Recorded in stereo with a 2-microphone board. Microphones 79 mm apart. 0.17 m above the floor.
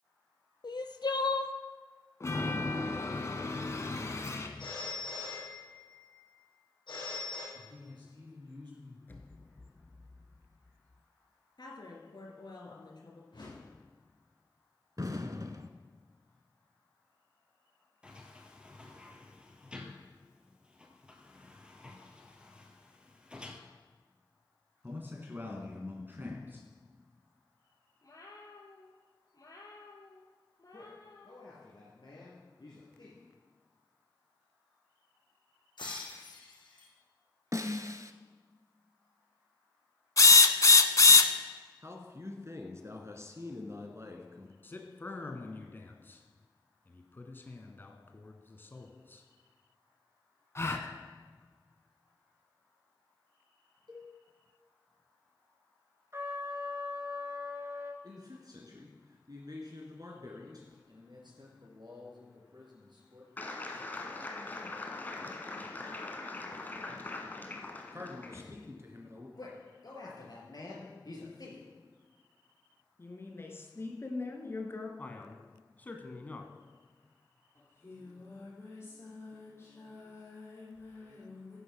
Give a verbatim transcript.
Catherine poured oil on the troubled face. Homosexuality among tramps. Go after that man. He's a thief. How few things thou hast seen in thy life. Sit firm when you dance. And he put his hand out towards the souls. In the fifth century, the invasion of the barbarians, in an instant the walls of the prison split. Cardinal was speaking to him in a way. Go after that man. He's a thief. You mean they sleep in there, your girl? Ion, certainly not. You are my sunshine, my only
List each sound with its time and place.
0.6 s crying: 65° left (ahead or behind), 0.8 m
2.2 s a chime: 40° left (ahead or behind), 1.2 m
4.6 s a phone ringing: 75° left (ahead or behind), 5 m
7.5 s a man speaking: 75° right (ahead or behind), 5.5 m
9.1 s an explosion: 25° left (ahead or behind), 1.3 m
11.6 s a woman speaking: 65° left (ahead or behind), 2.5 m
13.3 s a whoosh: 70° left (ahead or behind), 6 m
15.0 s an explosion: 50° right (ahead or behind), 0.7 m
18.0 s a sliding door: 10° right (ahead or behind), 1.4 m
24.8 s a man speaking: 25° right (ahead or behind), 2 m
28.0 s a cat meowing: 50° left (ahead or behind), 2.5 m
30.7 s a man speaking: 65° left (ahead or behind), 3 m
35.8 s breaking glass: 75° left (ahead or behind), 3 m
37.5 s a snare drum: 45° right (ahead or behind), 0.7 m
40.2 s a drill: 45° left (ahead or behind), 0.6 m
41.8 s a man speaking: 35° right (ahead or behind), 1.6 m
44.6 s a man speaking: 25° left (ahead or behind), 1.5 m
50.5 s a gasp: 35° left (ahead or behind), 1.0 m
53.9 s a cowbell: 60° right (ahead or behind), 3 m
56.1 s a trumpet: 35° right (ahead or behind), 1.3 m
58.0 s a man speaking: 55° right (ahead or behind), 1.8 m
60.9 s a man speaking: 70° right (ahead or behind), 3.5 m
63.4 s a clap: 25° left (ahead or behind), 1.4 m
67.9 s a man speaking: 35° right (ahead or behind), 2.5 m
69.4 s a man speaking: 55° left (ahead or behind), 4 m
73.0 s a woman speaking: 30° left (ahead or behind), 1.9 m
75.0 s a man speaking: 20° left (ahead or behind), 1.2 m
77.5 s singing: 35° left (ahead or behind), 5 m